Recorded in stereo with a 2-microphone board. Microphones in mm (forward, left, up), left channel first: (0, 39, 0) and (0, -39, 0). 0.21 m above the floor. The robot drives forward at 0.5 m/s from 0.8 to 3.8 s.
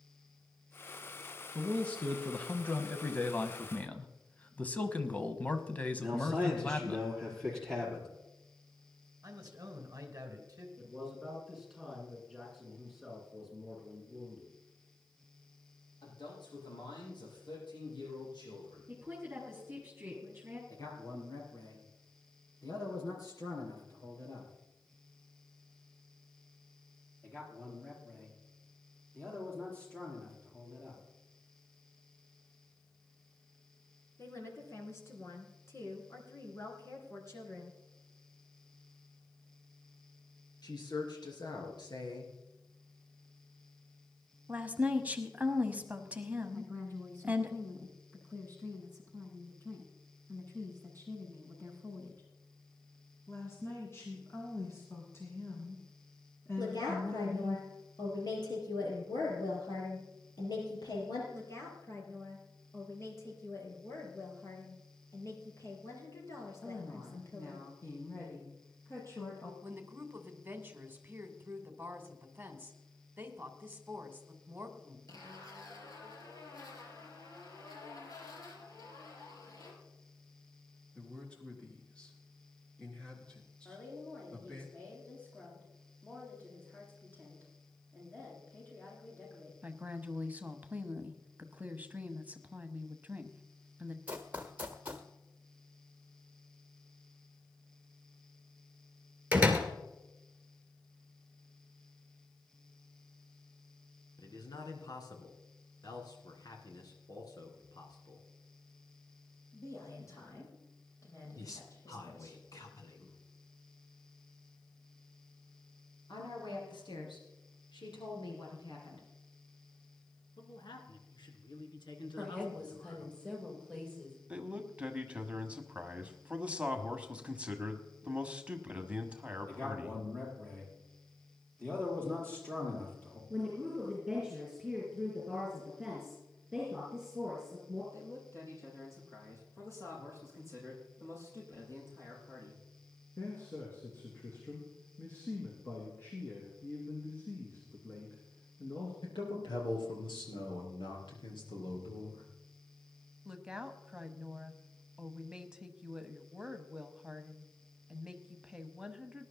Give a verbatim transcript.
The wool stood for the humdrum everyday life of man. The silk and gold marked the days of now, mirth and gladness. Now have fixed habit. I must own, I doubt it too. It was about this time that Jackson himself was mortally wounded. Adults with the minds of thirteen-year-old children. He pointed up a steep street which ran... They got one rep rag. The other was not strong enough to hold it up. They got one rep rag. The other was not strong enough to hold it up. They limit their families to one, two, or three well-cared-for children. She searched us out, saying, last night she only spoke to him. I gradually saw and plainly the clear stream that supplied me with drink, and the trees that shaded me with their foliage. Last night she only spoke to him. And look out, cried Nora, or we may take you at your word, Will Harding, and make you pay one. Look out, cried Nora, or we may take you at your word, Will Harding, and make you pay one hundred dollars for that person pillow. Now, being ready, cut short. Oh, when the group of adventurers peered through the bars of the fence, they thought this forest looked more gloomy. The words were these: inhabitants. Early in the morning, he was bathed and scrubbed, more than to his heart's content, and then patriotically decorated. I gradually saw plainly the clear stream that supplied me with drink, and the... It is not impossible, else were happiness also impossible. Be I in time? This highway coupling. On our way up the stairs, she told me what had happened. What will happen if you should really be taken to the hospital? Her head was cut in several places. They looked at each other in surprise, for the sawhorse was considered the most stupid of the entire they party. They got one rep rag. The other was not strong enough to hold. When the group of adventurers peered through the bars of the fence, they thought this forest looked more... They looked at each other in surprise, for the sawhorse was considered the most stupid of the entire party. Yes, sir, said Sir Tristram. Meseemeth by your cheer ye have been diseased of late, and all picked up a pebble from the snow and knocked against the low door. Look out, cried Nora, or we may take you at your word, Will Harding, and make you pay one hundred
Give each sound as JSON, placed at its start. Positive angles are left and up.
{"t": 1.6, "sound": "a man speaking", "side_deg": 15, "distance_m": 1.2}
{"t": 6.0, "sound": "a man speaking", "side_deg": 5, "distance_m": 5.0}
{"t": 9.2, "sound": "a man speaking", "side_deg": -30, "distance_m": 1.6}
{"t": 10.8, "sound": "a man speaking", "side_deg": 0, "distance_m": 6.5}
{"t": 16.0, "sound": "a man speaking", "side_deg": 70, "distance_m": 8.0}
{"t": 18.9, "sound": "a woman speaking", "side_deg": -15, "distance_m": 3.5}
{"t": 20.7, "sound": "a man speaking", "side_deg": 50, "distance_m": 4.5}
{"t": 27.2, "sound": "a man speaking", "side_deg": 15, "distance_m": 4.5}
{"t": 34.2, "sound": "a woman speaking", "side_deg": 35, "distance_m": 3.0}
{"t": 40.6, "sound": "a woman speaking", "side_deg": 55, "distance_m": 3.5}
{"t": 44.5, "sound": "a woman speaking", "side_deg": -20, "distance_m": 1.2}
{"t": 46.5, "sound": "a woman speaking", "side_deg": 25, "distance_m": 6.5}
{"t": 53.3, "sound": "a woman speaking", "side_deg": 35, "distance_m": 2.5}
{"t": 56.6, "sound": "a woman speaking", "side_deg": 55, "distance_m": 4.0}
{"t": 61.3, "sound": "a woman speaking", "side_deg": 40, "distance_m": 4.5}
{"t": 66.6, "sound": "a woman speaking", "side_deg": 30, "distance_m": 5.5}
{"t": 69.6, "sound": "a woman speaking", "side_deg": -25, "distance_m": 1.6}
{"t": 75.1, "sound": "a zipper", "side_deg": 50, "distance_m": 4.0}
{"t": 81.0, "sound": "a man speaking", "side_deg": 15, "distance_m": 3.5}
{"t": 83.7, "sound": "a woman speaking", "side_deg": 25, "distance_m": 8.5}
{"t": 89.6, "sound": "a woman speaking", "side_deg": -20, "distance_m": 1.0}
{"t": 94.1, "sound": "running footsteps", "side_deg": -20, "distance_m": 1.7}
{"t": 99.3, "sound": "a door slam", "side_deg": -20, "distance_m": 2.0}
{"t": 104.2, "sound": "a man speaking", "side_deg": 50, "distance_m": 2.5}
{"t": 109.5, "sound": "a woman speaking", "side_deg": 40, "distance_m": 8.5}
{"t": 111.3, "sound": "a man speaking", "side_deg": 45, "distance_m": 2.5}
{"t": 116.1, "sound": "a woman speaking", "side_deg": 70, "distance_m": 4.0}
{"t": 120.4, "sound": "a man speaking", "side_deg": 65, "distance_m": 2.0}
{"t": 122.2, "sound": "a woman speaking", "side_deg": 10, "distance_m": 7.0}
{"t": 124.3, "sound": "a man speaking", "side_deg": -15, "distance_m": 1.4}
{"t": 129.5, "sound": "a man speaking", "side_deg": 20, "distance_m": 5.5}
{"t": 133.3, "sound": "a woman speaking", "side_deg": -5, "distance_m": 5.5}
{"t": 137.9, "sound": "a man speaking", "side_deg": 35, "distance_m": 7.5}
{"t": 143.2, "sound": "a man speaking", "side_deg": 25, "distance_m": 3.0}
{"t": 149.0, "sound": "a man speaking", "side_deg": 70, "distance_m": 4.5}
{"t": 153.2, "sound": "a woman speaking", "side_deg": -10, "distance_m": 1.1}